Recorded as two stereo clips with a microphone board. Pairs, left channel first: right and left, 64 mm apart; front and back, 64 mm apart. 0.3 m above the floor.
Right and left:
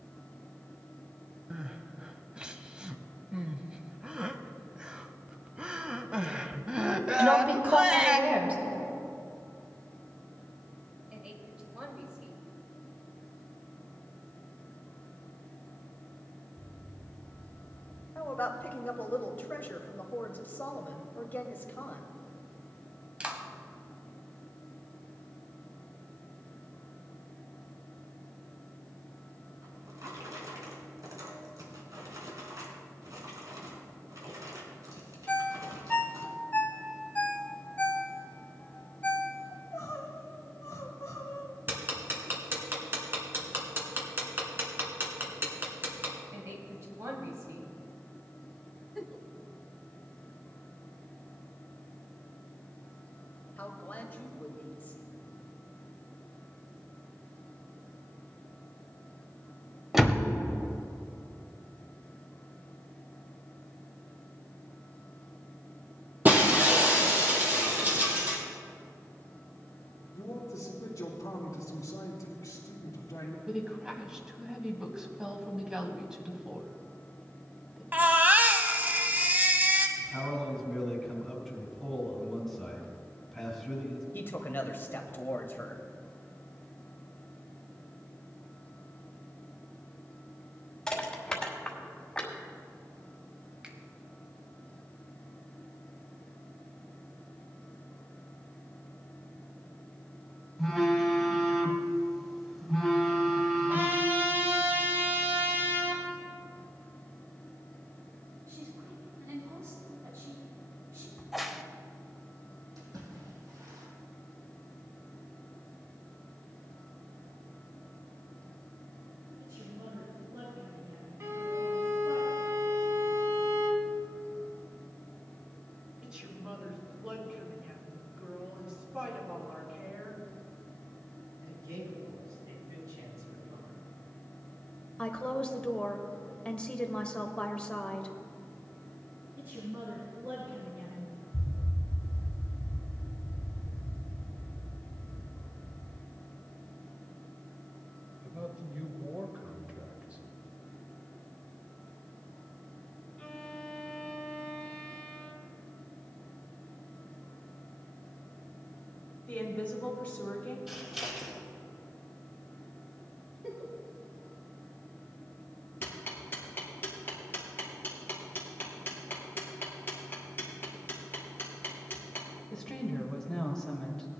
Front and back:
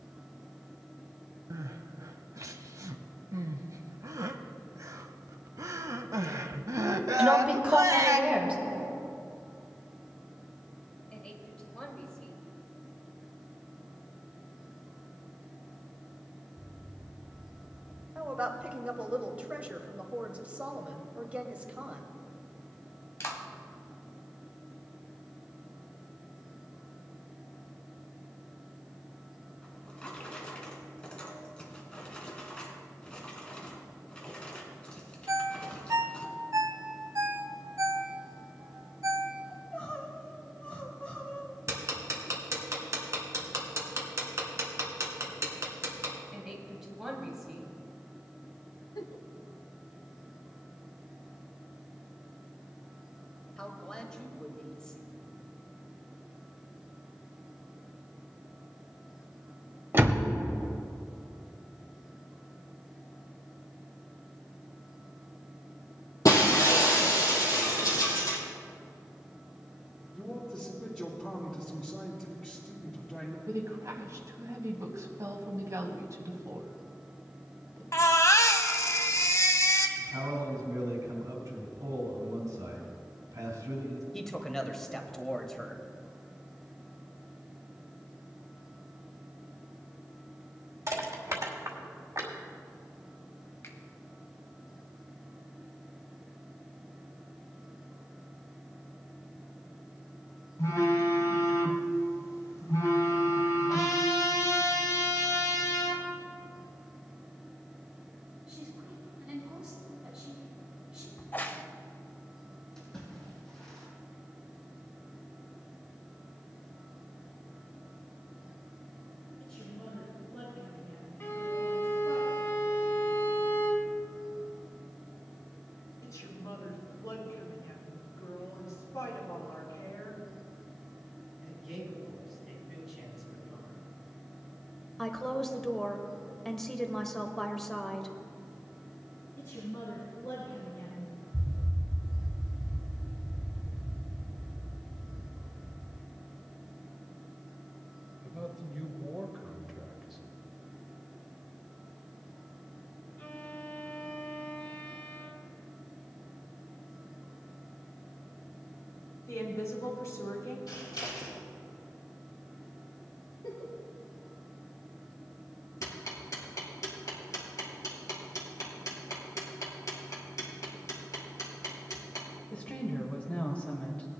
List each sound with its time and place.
1.5 s crying: 165° left, 0.6 m
7.2 s a woman speaking: 130° left, 1.2 m
11.1 s a woman speaking: 45° left, 1.5 m
16.6 s an explosion: straight ahead, 3 m
18.1 s a woman speaking: 125° right, 1.1 m
23.2 s a clap: 25° left, 1.3 m
29.6 s a drawer: 70° left, 2 m
35.3 s a ringtone: 155° right, 0.8 m
39.5 s crying: 65° right, 1.6 m
41.7 s ticking: 140° left, 1.8 m
46.3 s a woman speaking: 100° left, 1.6 m
49.0 s a giggle: straight ahead, 0.5 m
53.6 s a woman speaking: 65° right, 1.4 m
59.9 s a door slam: 170° left, 1.1 m
66.2 s breaking glass: 30° left, 2.5 m
70.1 s a man speaking: 85° right, 2.5 m
73.5 s a woman speaking: 165° left, 1.6 m
77.9 s a baby crying: 30° left, 0.8 m
80.0 s a man speaking: straight behind, 2.5 m
84.1 s a man speaking: 80° right, 1.1 m
90.9 s crushing: 165° right, 2 m
93.6 s a finger snap: 20° left, 1.3 m
100.6 s a phone buzzing: straight ahead, 1.5 m
103.7 s a trumpet: 30° left, 2 m
108.5 s a woman speaking: 105° left, 2.5 m
111.2 s a crack: 5° left, 0.9 m
112.8 s a splash: 80° left, 4.5 m
119.4 s a woman speaking: 75° left, 3 m
121.2 s a violin: 50° left, 1.0 m
126.0 s a woman speaking: 15° left, 3 m
131.4 s a man speaking: 95° left, 4.5 m
135.0 s a woman speaking: 70° right, 0.9 m
139.4 s a woman speaking: 40° left, 2.5 m
141.3 s an explosion: 90° right, 0.7 m
148.2 s a man speaking: 100° left, 1.1 m
153.2 s a violin: 35° right, 1.0 m
159.3 s a woman speaking: 30° right, 3 m
160.7 s scissors: 10° left, 4 m
163.4 s a giggle: 15° left, 2.5 m
165.8 s ticking: 30° right, 2.5 m
172.5 s a woman speaking: 25° right, 1.0 m